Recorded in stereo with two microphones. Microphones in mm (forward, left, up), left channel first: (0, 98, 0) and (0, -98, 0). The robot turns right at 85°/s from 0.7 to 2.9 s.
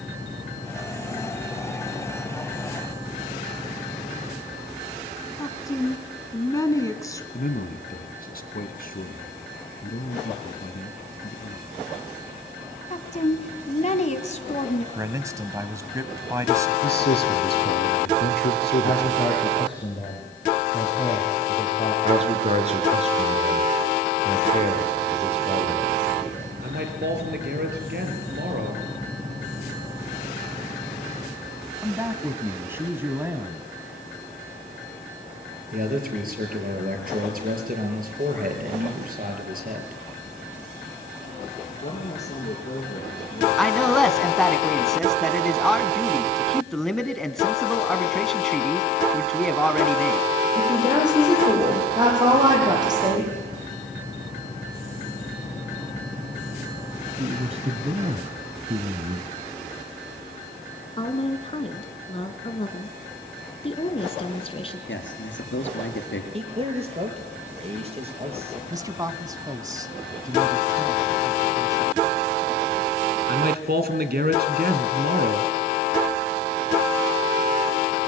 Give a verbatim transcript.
Acting many ex- memory parts is quite extraordinary. You don't want to put that in? Acting many extraordinary. For an instant I was gripped by this. This is what this part. Adventure so as regards your question then. That's all. As regards your question then. My care is as follows. I might fall from the garage again tomorrow. Come back with me. Choose your land. The other three circular electrodes rested on his forehead and either side of his head. One must under programs. I no less emphatically insist that it is our duty to keep the limited and sensible arbitration treaties which we have already made. If he does, he's a fool. That's all I've got to say. It was the bird, he murmured. All mankind love a lover. The earliest demonstration. Yes, and I suppose when I get bigger. He cleared his throat, raised his voice. Mister Botham's face denoted terror and apprehension. I might fall from the garage again tomorrow.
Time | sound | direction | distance
5.4 | a woman speaking | 15° left (ahead or behind) | 1.8 m
7.3 | a man speaking | 50° left (ahead or behind) | 2.0 m
12.9 | a woman speaking | 35° left (ahead or behind) | 1.5 m
14.9 | a man speaking | 15° right (ahead or behind) | 0.9 m
16.8 | a man speaking | 60° left (ahead or behind) | 3 m
18.8 | a man speaking | 25° left (ahead or behind) | 5 m
22.0 | a man speaking | 35° right (ahead or behind) | 4 m
26.6 | a man speaking | 60° right (ahead or behind) | 5 m
31.8 | a man speaking | 10° right (ahead or behind) | 1.3 m
35.7 | a man speaking | 45° right (ahead or behind) | 5 m
41.8 | a woman speaking | 35° left (ahead or behind) | 6 m
43.6 | a man speaking | centre (ahead or behind) | 1.6 m
50.5 | a woman speaking | 20° right (ahead or behind) | 8 m
57.2 | a man speaking | 30° right (ahead or behind) | 1.2 m
61.0 | a woman speaking | 30° left (ahead or behind) | 2.5 m
64.9 | a man speaking | 70° left (ahead or behind) | 3.5 m
66.3 | a man speaking | 30° right (ahead or behind) | 4.5 m
68.7 | a man speaking | 20° right (ahead or behind) | 1.2 m
73.3 | a man speaking | 55° right (ahead or behind) | 1.8 m